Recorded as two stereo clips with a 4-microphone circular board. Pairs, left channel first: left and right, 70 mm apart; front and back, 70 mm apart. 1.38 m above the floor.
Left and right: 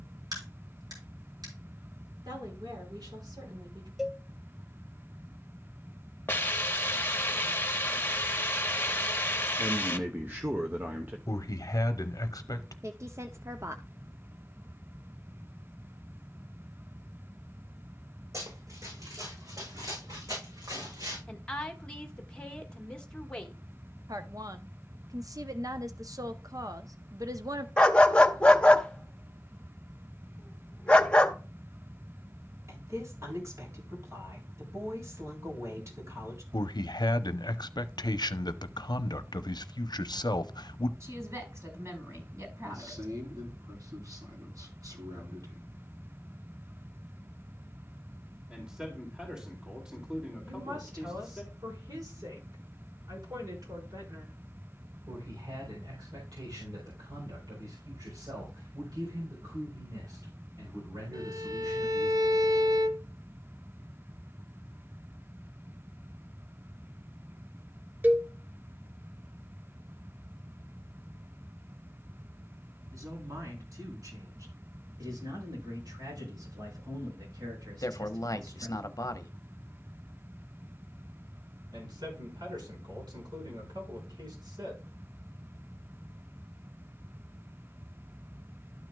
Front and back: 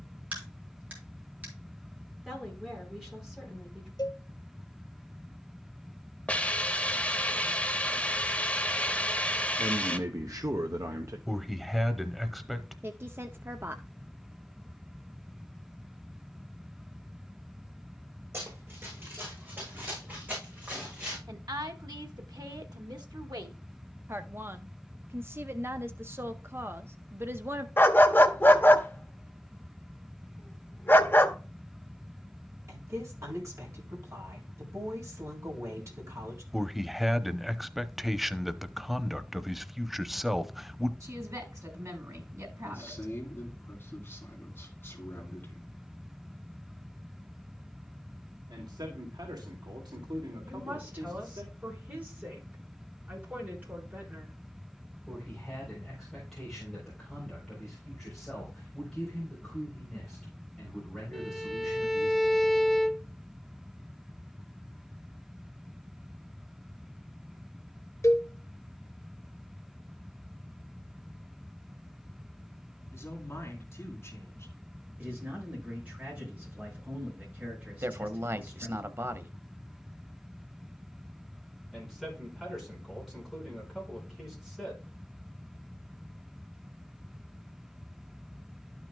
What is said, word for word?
Belly, where we shall certainly be. And you may be sure that I am taking. For he had an expect. Fifty cents per box. And I please to pay it to Mister Waite. Part one. Conceive it not as the sole cause, but as one of. At this unexpected reply, the boy slunk away to the college. For he had an expectation that the conduct of his future self would. She is vexed at the memory, yet proud of it. The same impressive silence surrounded him. And seven Patterson Colts, including a couple. You must tell us that for his sake. I pointed toward Ventnor. For he had an expectation that the conduct of his future self would give him the clue he missed, and would render the solution of these. His own mind, too, changed. It is not in the great tragedies of life only that character is. Therefore, light is not a body. And seven Patterson Colts, including a couple of cased Sith.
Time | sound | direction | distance
0.3 | a crack | 110° right | 4 m
2.2 | a woman speaking | 95° right | 5 m
4.0 | a cowbell | straight ahead | 1.0 m
6.3 | a hiss | 55° left | 0.9 m
9.6 | a man speaking | 150° right | 0.8 m
11.3 | a man speaking | 95° left | 0.7 m
12.8 | a woman speaking | 130° right | 0.6 m
18.3 | running footsteps | 125° right | 5.5 m
21.3 | a woman speaking | 170° left | 1.4 m
24.1 | a woman speaking | 125° right | 0.7 m
27.8 | a dog barking | 25° left | 0.9 m
32.7 | a woman speaking | 135° right | 3.5 m
36.5 | a man speaking | 95° left | 0.7 m
41.0 | a woman speaking | 135° right | 5 m
42.6 | a man speaking | 60° right | 3.5 m
48.5 | a man speaking | 165° right | 2.5 m
50.4 | a woman speaking | 115° right | 4.5 m
55.1 | a man speaking | 85° right | 4 m
61.1 | a violin | 90° right | 0.6 m
68.0 | a cowbell | 30° right | 0.8 m
72.9 | a man speaking | 50° right | 4 m
75.0 | a man speaking | 115° right | 6.5 m
77.8 | a man speaking | 130° left | 0.9 m
81.7 | a man speaking | 95° right | 5.5 m